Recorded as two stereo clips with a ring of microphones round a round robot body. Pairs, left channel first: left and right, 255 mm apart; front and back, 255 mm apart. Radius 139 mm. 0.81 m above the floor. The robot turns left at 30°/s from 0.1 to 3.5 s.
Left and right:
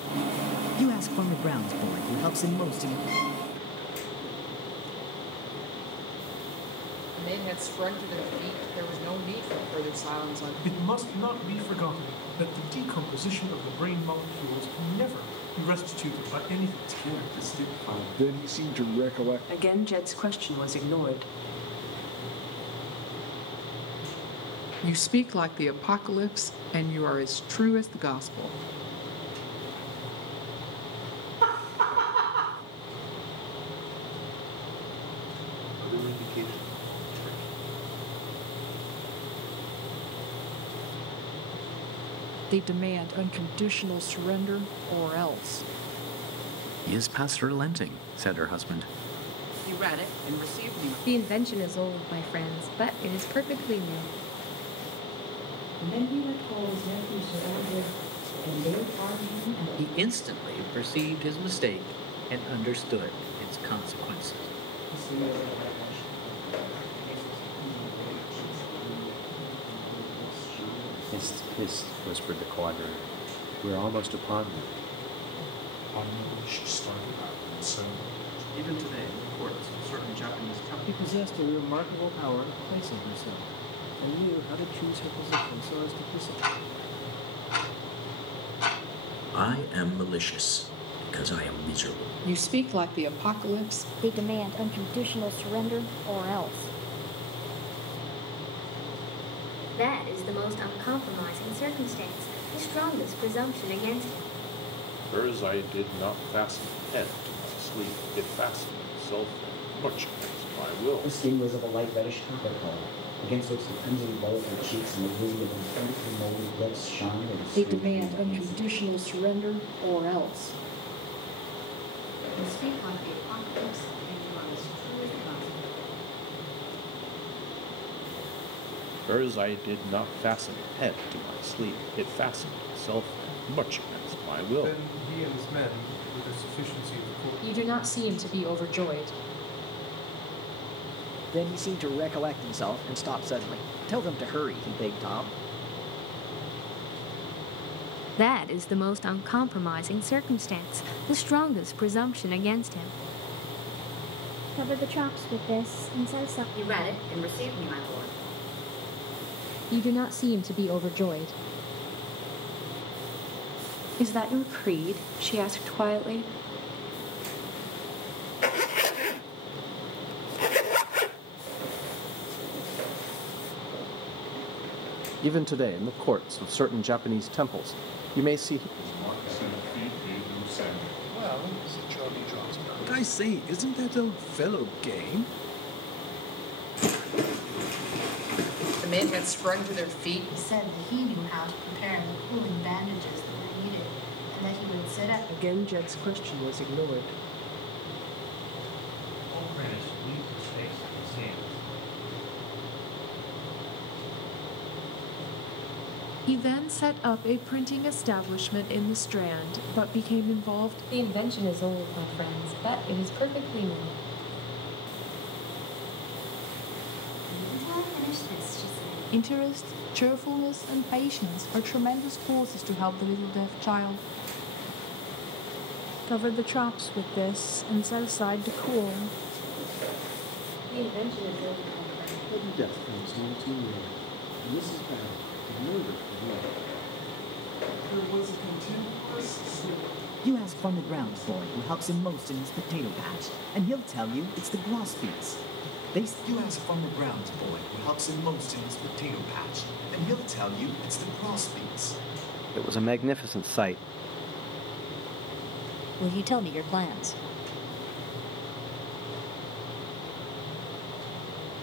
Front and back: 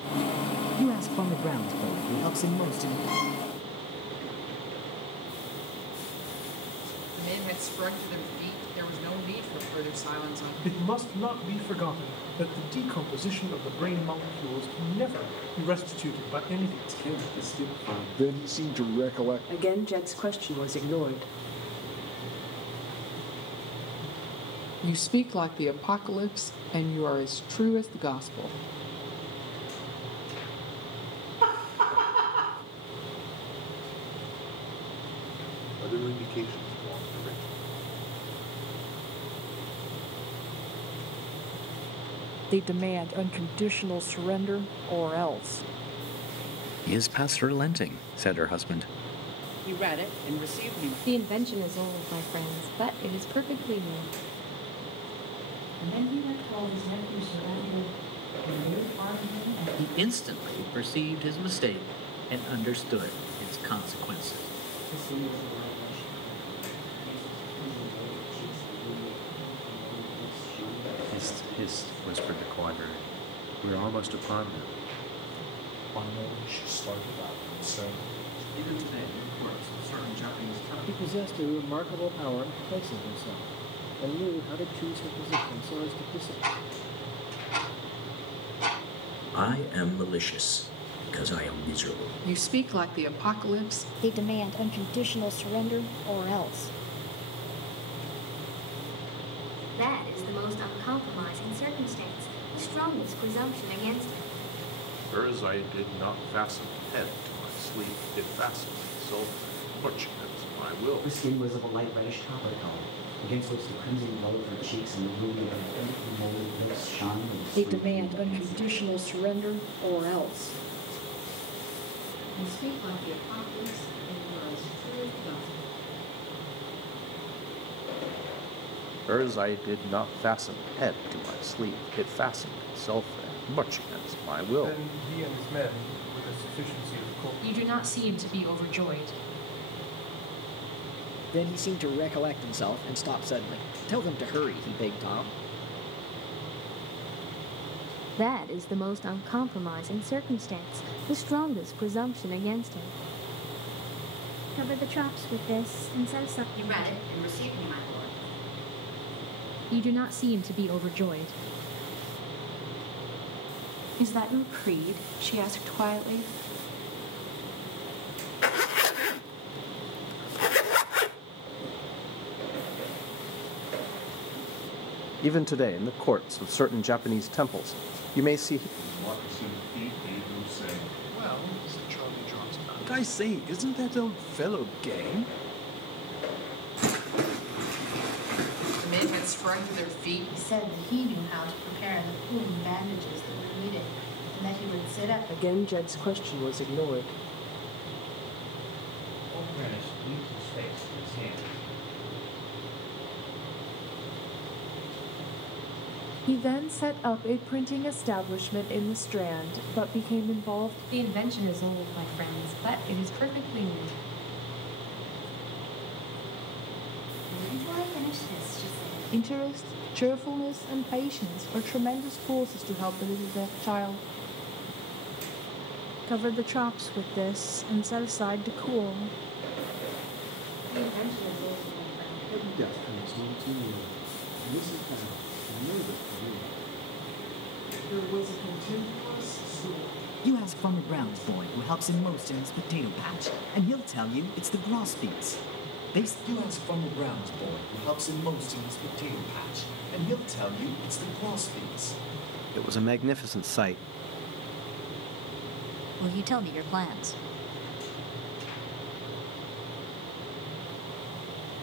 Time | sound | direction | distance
0.8 | a man speaking | 100° left | 0.9 m
3.1 | a violin | 30° left | 1.4 m
7.2 | a woman speaking | 160° right | 2.5 m
10.6 | a man speaking | 85° left | 3.5 m
16.8 | a man speaking | 80° left | 6 m
18.2 | a man speaking | 110° right | 1.0 m
19.5 | a woman speaking | 80° left | 1.4 m
24.8 | a woman speaking | 70° left | 0.9 m
31.4 | laughter | 130° right | 1.5 m
35.8 | a man speaking | 80° right | 2.5 m
42.5 | a woman speaking | 100° right | 0.6 m
46.9 | a man speaking | 50° right | 0.6 m
49.6 | a woman speaking | 120° right | 2 m
51.1 | a woman speaking | 120° left | 1.2 m
55.8 | a woman speaking | 150° left | 4 m
59.8 | a man speaking | 145° right | 2 m
64.9 | a man speaking | 115° left | 8.5 m
71.1 | a man speaking | 160° right | 1.5 m
75.9 | a man speaking | 95° left | 4.5 m
78.5 | a man speaking | 175° left | 9 m
80.9 | a man speaking | 85° left | 0.9 m
85.3 | ticking | 115° left | 5 m
89.3 | a man speaking | 45° left | 3.5 m
92.2 | a woman speaking | 155° right | 2 m
94.0 | a woman speaking | 15° right | 0.9 m
99.8 | a woman speaking | 140° left | 4.5 m
105.1 | a man speaking | 155° left | 2.5 m
111.0 | a man speaking | 155° left | 4.5 m
117.5 | a woman speaking | 145° right | 2.5 m
122.3 | a woman speaking | 55° left | 5 m
129.1 | a man speaking | 115° right | 0.8 m
134.6 | a man speaking | 95° left | 5 m
137.4 | a woman speaking | 165° left | 4 m
141.3 | a man speaking | 5° right | 0.6 m
148.2 | a woman speaking | 105° left | 0.5 m
154.6 | a woman speaking | 150° right | 0.9 m
156.6 | a woman speaking | 175° left | 9 m
159.7 | a woman speaking | 160° left | 0.6 m
164.0 | a woman speaking | 175° right | 1.7 m
168.4 | a zipper | 35° left | 0.6 m
175.2 | a man speaking | 50° right | 0.5 m
178.8 | a man speaking | 80° left | 5.5 m
181.1 | a woman speaking | 160° right | 3.5 m
182.8 | a man speaking | 90° left | 0.9 m
186.8 | a rattle | 145° left | 8.5 m
188.8 | a woman speaking | straight behind | 4.5 m
190.3 | a woman speaking | 65° left | 5 m
195.3 | a woman speaking | 65° right | 1.2 m
199.3 | a man speaking | 110° left | 5 m
206.3 | a woman speaking | 80° left | 1.0 m
210.9 | a woman speaking | 160° left | 4 m
217.3 | a woman speaking | 90° left | 7 m
219.1 | a woman speaking | 95° left | 0.8 m
226.1 | a woman speaking | 130° left | 0.6 m
230.7 | a woman speaking | 160° right | 3.5 m
232.3 | a man speaking | 135° left | 1.8 m
237.9 | a woman speaking | 95° left | 8 m
240.2 | a man speaking | straight ahead | 0.9 m
246.2 | a man speaking | 70° left | 4 m
252.6 | a man speaking | 175° right | 0.5 m
256.0 | a woman speaking | 155° left | 0.7 m